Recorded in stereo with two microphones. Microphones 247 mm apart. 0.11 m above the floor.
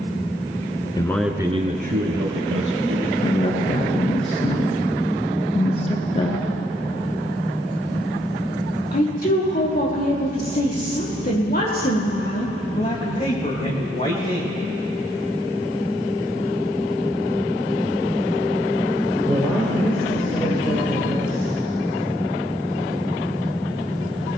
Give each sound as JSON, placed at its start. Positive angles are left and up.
{"t": 1.0, "sound": "a man speaking", "side_deg": 15, "distance_m": 1.1}
{"t": 3.2, "sound": "a woman speaking", "side_deg": 25, "distance_m": 1.2}
{"t": 8.9, "sound": "a woman speaking", "side_deg": 40, "distance_m": 4.5}
{"t": 12.7, "sound": "a man speaking", "side_deg": 30, "distance_m": 4.0}
{"t": 19.3, "sound": "a man speaking", "side_deg": 5, "distance_m": 5.0}